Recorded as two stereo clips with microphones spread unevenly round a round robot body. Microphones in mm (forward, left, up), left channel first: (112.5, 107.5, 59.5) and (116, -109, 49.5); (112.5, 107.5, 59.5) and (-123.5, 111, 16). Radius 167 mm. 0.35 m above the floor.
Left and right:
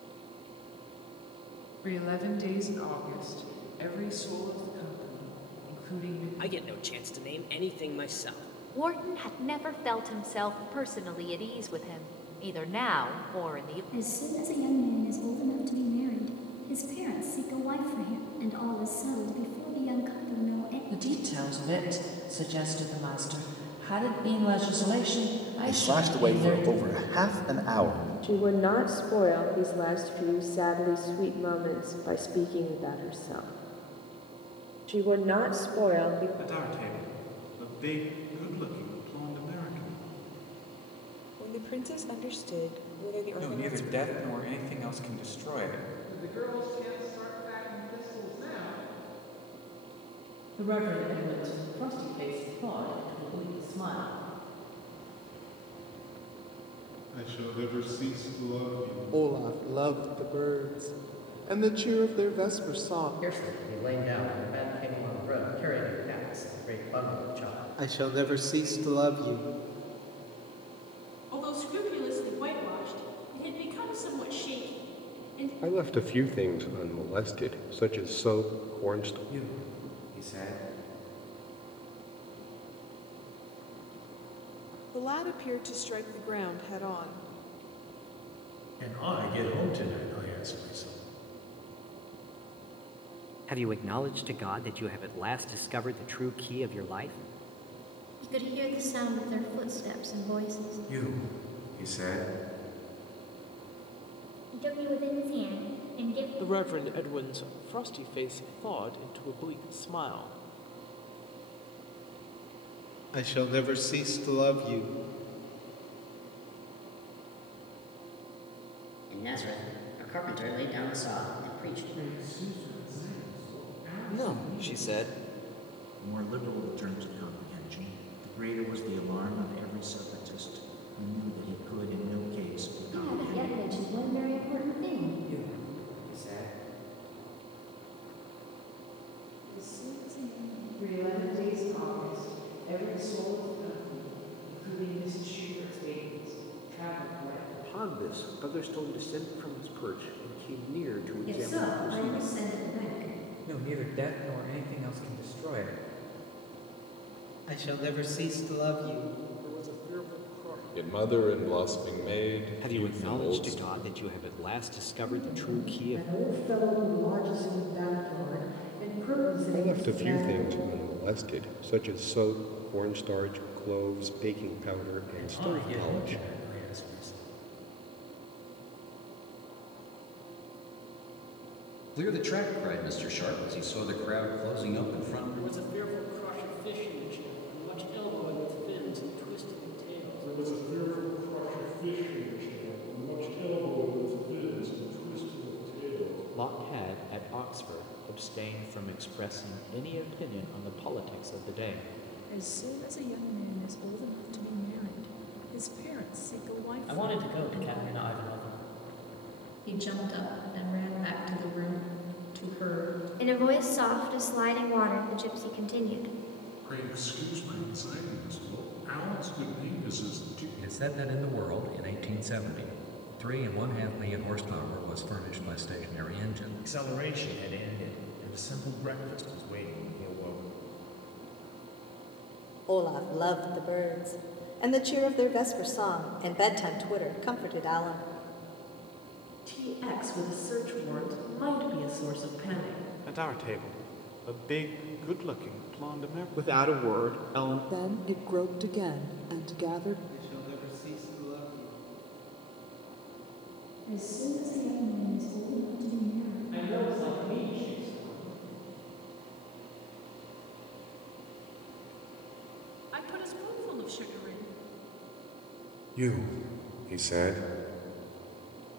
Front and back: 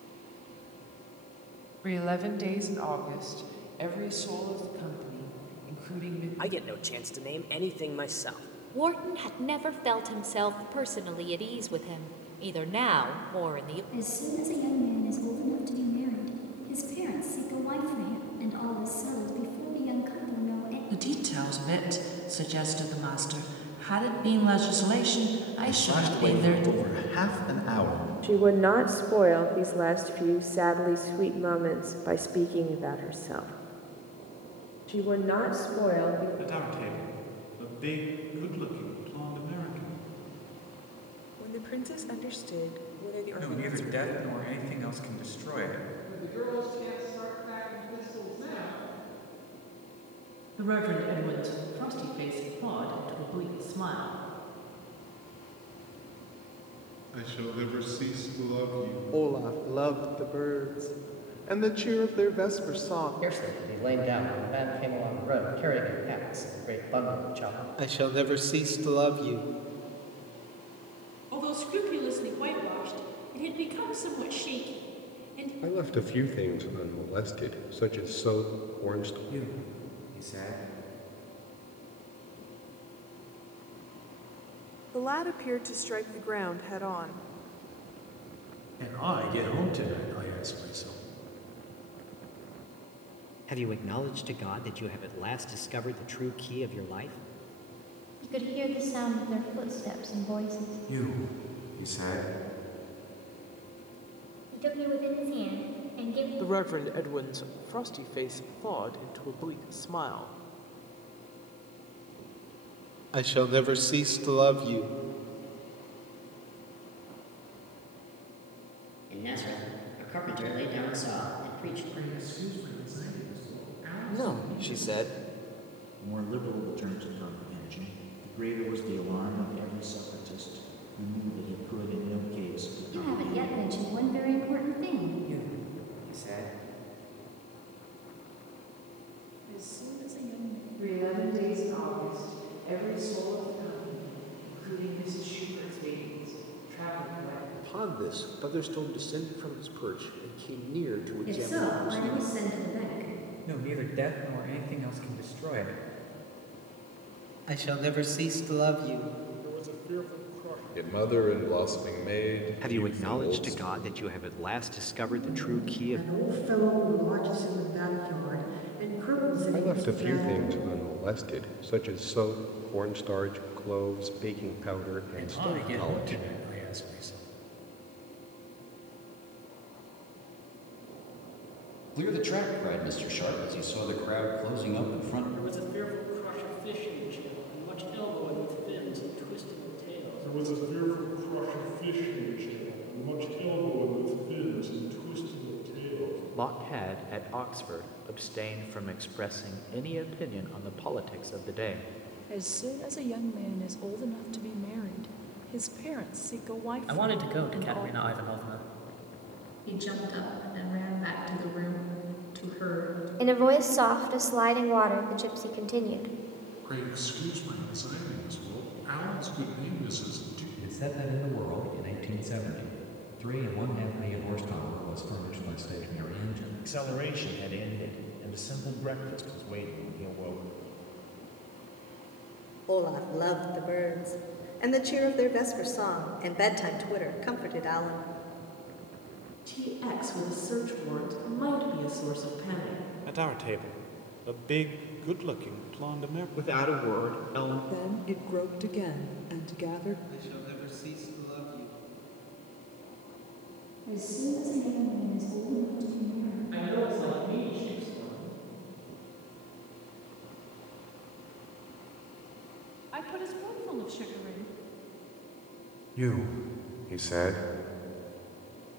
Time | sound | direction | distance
1.8 | a woman speaking | 90° left | 2 m
6.4 | a man speaking | 85° left | 1.0 m
8.7 | a woman speaking | 175° left | 0.9 m
13.9 | a woman speaking | 50° left | 3.5 m
20.9 | a woman speaking | 155° right | 2.5 m
25.7 | a man speaking | 20° right | 1.9 m
28.2 | a woman speaking | 135° left | 1.0 m
34.9 | a woman speaking | 45° right | 1.7 m
36.4 | a man speaking | 55° left | 5 m
41.4 | a woman speaking | 30° left | 1.5 m
43.4 | a man speaking | 35° left | 2.5 m
46.1 | a woman speaking | 65° left | 5 m
50.6 | a woman speaking | 160° right | 3 m
57.1 | a man speaking | 145° left | 5 m
59.1 | a woman speaking | 105° right | 1.3 m
63.2 | a man speaking | 130° left | 2.5 m
67.8 | a man speaking | 150° right | 1.0 m
71.3 | a woman speaking | 125° left | 4 m
75.6 | a man speaking | 5° left | 1.2 m
79.3 | a man speaking | 75° left | 5 m
84.9 | a woman speaking | 90° left | 0.9 m
88.8 | a man speaking | 105° left | 4 m
93.5 | a man speaking | 25° right | 0.8 m
98.2 | a woman speaking | 95° right | 2.5 m
100.9 | a man speaking | 70° left | 4.5 m
104.5 | a woman speaking | 150° right | 1.9 m
106.4 | a woman speaking | 75° left | 0.8 m
113.1 | a man speaking | 130° left | 1.1 m
119.1 | a man speaking | 60° left | 6 m
121.9 | a man speaking | 160° left | 5 m
124.1 | a man speaking | 70° left | 1.2 m
126.0 | a man speaking | 125° right | 2.5 m
132.9 | a woman speaking | 155° right | 2.5 m
135.3 | a man speaking | 140° left | 7.5 m
139.5 | a woman speaking | 145° left | 6 m
140.8 | a woman speaking | 150° left | 9.5 m
147.6 | a man speaking | 170° left | 1.3 m
151.3 | a woman speaking | 95° left | 6 m
153.5 | a man speaking | 145° right | 1.3 m
157.5 | a man speaking | 140° left | 2 m
159.4 | a man speaking | 155° right | 1.5 m
160.8 | a man speaking | 40° left | 1.6 m
162.6 | a man speaking | 105° left | 0.8 m
165.0 | a woman speaking | 170° left | 5.5 m
169.5 | a man speaking | 110° right | 1.0 m
175.2 | a man speaking | 135° left | 3 m
182.0 | a man speaking | 60° left | 3 m
185.3 | a man speaking | 50° left | 5.5 m
190.2 | a man speaking | 165° left | 8 m
196.3 | a man speaking | 100° left | 1.1 m
202.3 | a woman speaking | 100° left | 1.2 m
206.9 | a man speaking | 155° left | 1.8 m
209.7 | a woman speaking | 40° left | 5.5 m
213.2 | a woman speaking | 115° left | 1.7 m
216.7 | a man speaking | 110° left | 5.5 m
220.6 | a man speaking | 65° right | 2.5 m
226.6 | a man speaking | 55° left | 2.0 m
232.7 | a woman speaking | 35° left | 1.7 m
239.5 | a woman speaking | 70° left | 5.5 m
243.1 | a man speaking | straight behind | 1.0 m
246.4 | a woman speaking | 50° right | 1.0 m
247.7 | a woman speaking | 45° right | 0.9 m
250.1 | a man speaking | 135° left | 4 m
253.9 | a woman speaking | 110° left | 4.5 m
256.5 | a man speaking | 155° left | 7 m
262.9 | a woman speaking | 95° right | 2.5 m
266.0 | a man speaking | 95° right | 1.6 m